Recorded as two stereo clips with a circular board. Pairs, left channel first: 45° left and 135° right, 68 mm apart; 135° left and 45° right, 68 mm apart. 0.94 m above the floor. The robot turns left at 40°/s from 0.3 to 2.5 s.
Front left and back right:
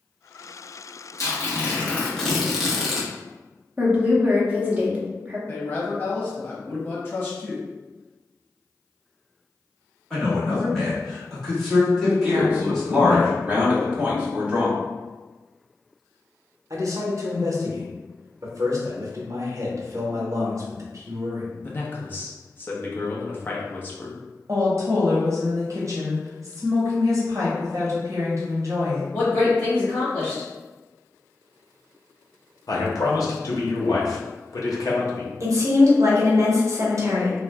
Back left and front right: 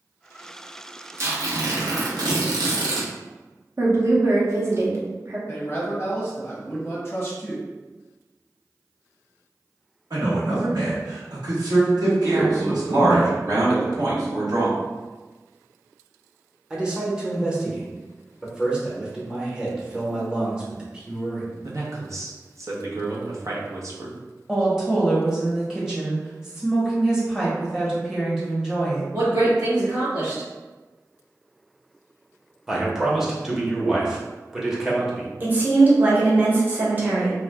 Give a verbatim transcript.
For Bluebird visited her. They rather, Alice, that I would not trust you. I know another man, a conservative capitalist. Marge round at the points were drawn. I decided to investigate, but first I lifted my head to fill my lungs with the pure... The necklace, said the girl in a frightened whisper. Old Toller was in the kitchen, smoking his pipe without appearing to enjoy it. What great things accomplished! I have promised to be your wife, but it cannot be. It seemed like an immense cemetery.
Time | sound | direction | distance
1.2 | tearing paper | 5° left | 0.8 m
3.8 | a woman speaking | 70° right | 0.8 m
5.5 | a man speaking | 90° left | 1.0 m
10.1 | a man speaking | 40° right | 1.7 m
12.2 | a man speaking | 60° right | 1.4 m
16.7 | a man speaking | 120° right | 0.9 m
21.6 | a man speaking | 15° right | 0.7 m
24.5 | a woman speaking | 125° right | 1.1 m
29.1 | a woman speaking | 20° right | 1.9 m
32.7 | a man speaking | 35° left | 0.8 m
35.4 | a woman speaking | 105° right | 0.9 m